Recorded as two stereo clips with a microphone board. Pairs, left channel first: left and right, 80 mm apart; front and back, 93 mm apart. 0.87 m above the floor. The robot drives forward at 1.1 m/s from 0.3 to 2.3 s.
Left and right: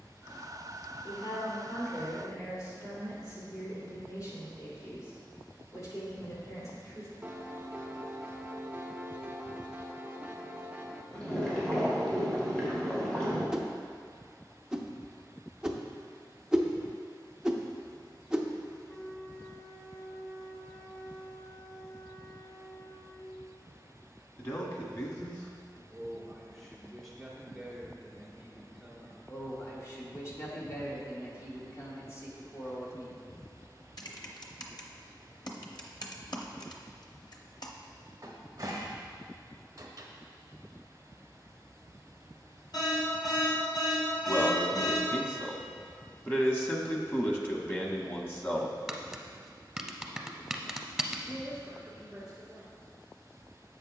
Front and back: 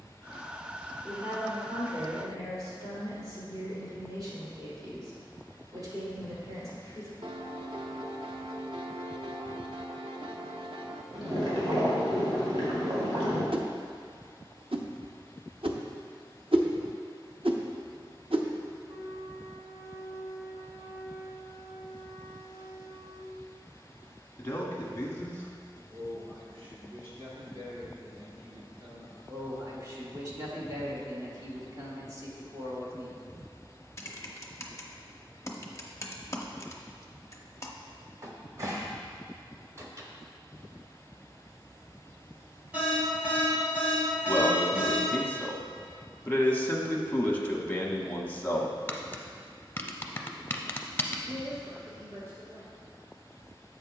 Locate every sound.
1.0 s a woman speaking: 110° left, 2.5 m; by 7.1 s 135° left, 3 m
7.2 s a piano: 160° right, 0.6 m
11.1 s boiling: 170° left, 2.5 m
13.5 s a whoosh: 170° right, 0.6 m
18.9 s a flute: 145° left, 2.0 m
24.4 s a man speaking: 60° left, 1.5 m
25.9 s a man speaking: 175° left, 2.5 m
29.3 s a man speaking: 135° left, 1.7 m
34.0 s typing on a keyboard: 55° left, 0.7 m
38.2 s a cupboard door: 130° right, 0.9 m
42.7 s an alarm: 105° left, 3 m
44.3 s a man speaking: 45° left, 0.9 m
48.9 s tapping: 10° right, 0.7 m
51.3 s a woman speaking: 175° right, 1.9 m